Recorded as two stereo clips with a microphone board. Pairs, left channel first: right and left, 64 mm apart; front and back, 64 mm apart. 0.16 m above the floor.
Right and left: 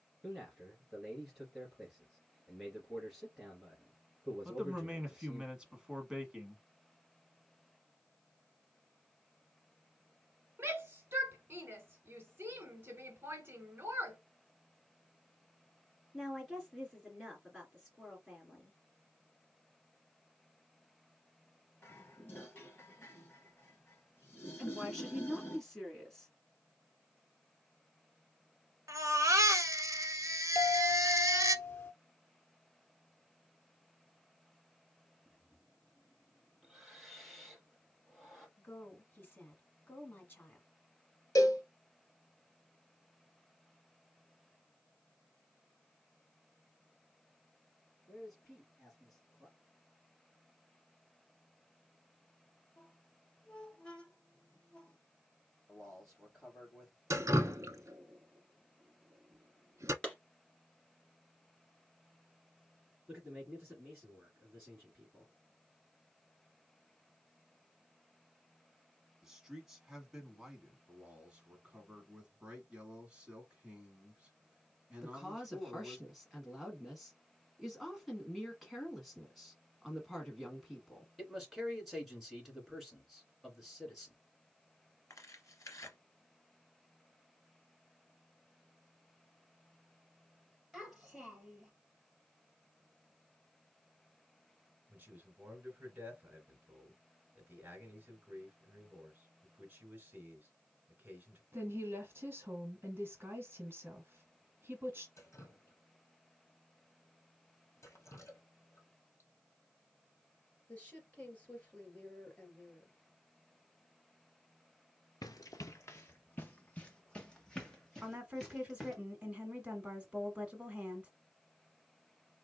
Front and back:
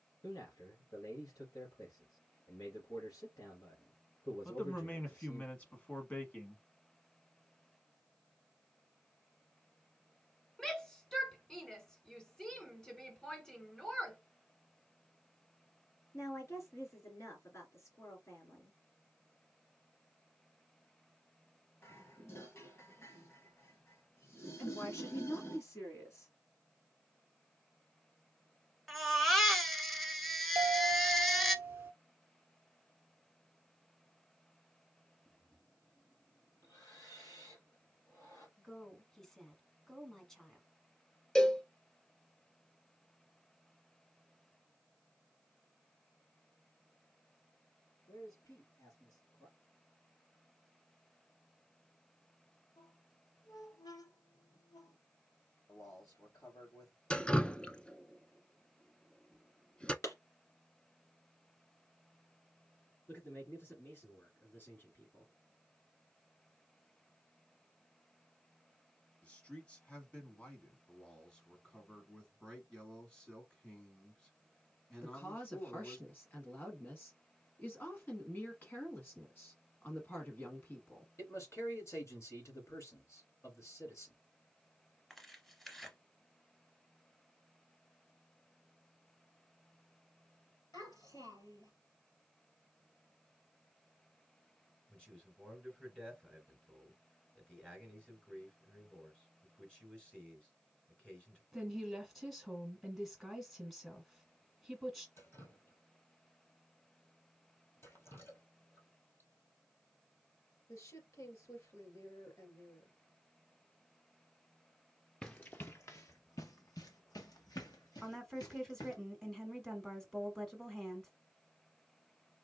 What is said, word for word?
Soon after, the ladies took their places, and made the quarter sit-down button, who was Let them remain a few minutes before baking. Mister Penis, you seem to be pointing north. Now I guess this is enough about the squirrel family. And why should he not be serious? Go, he said. Go, my child. Where is Pete? Asked Missus Clark. The walls were covered with... Look at the magnificent mason work of this ancient people. The streets have been widened. The walls were covered with bright yellow silk hangings. And the cause of harshness and loudness is often mere carelessness on the part of young people. It must carry its agency to the persons of the citizen. When she was informed of her death, I have been told, that the agonies of grief and remorse with which she was seized occasioned... Then he left his home and disguised himself. He put... The ship came swiftly nearer and nearer. On that first page was written, in Henry Dunbar's bold, legible hand,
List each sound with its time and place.
0.2 s a man speaking: 5° left, 2 m
4.5 s a man speaking: 25° left, 1.1 m
10.6 s a shout: 70° left, 1.5 m
16.1 s a woman speaking: 5° right, 2.5 m
21.8 s dishes clattering: 40° right, 2.5 m
24.6 s a woman speaking: 10° right, 2 m
28.9 s a baby crying: 90° left, 0.8 m
30.6 s a bell: 135° right, 0.8 m
35.2 s breathing: straight ahead, 3 m
38.6 s a woman speaking: 80° right, 1.3 m
41.4 s a cowbell: 80° right, 0.9 m
48.1 s a man speaking: straight ahead, 3 m
52.8 s a squeak: 15° right, 0.6 m
55.7 s a man speaking: 5° right, 3 m
57.1 s dripping: 70° left, 0.5 m
60.0 s a clap: 20° right, 2 m
63.1 s a man speaking: 15° left, 1.9 m
69.2 s a man speaking: 15° left, 1.3 m
70.9 s a man speaking: 40° left, 1.6 m
75.0 s a woman speaking: straight ahead, 1.3 m
81.2 s a man speaking: straight ahead, 2.5 m
85.1 s tearing paper: 85° right, 1.1 m
90.7 s a child speaking: straight ahead, 2.5 m
94.9 s a man speaking: 60° left, 1.9 m
101.5 s a woman speaking: 85° left, 1.8 m
105.2 s dripping: 50° right, 1.5 m
110.7 s a woman speaking: 25° right, 3 m
115.2 s running footsteps: 75° right, 0.7 m; by 119.0 s 5° right, 2.5 m
118.0 s a woman speaking: 65° left, 1.3 m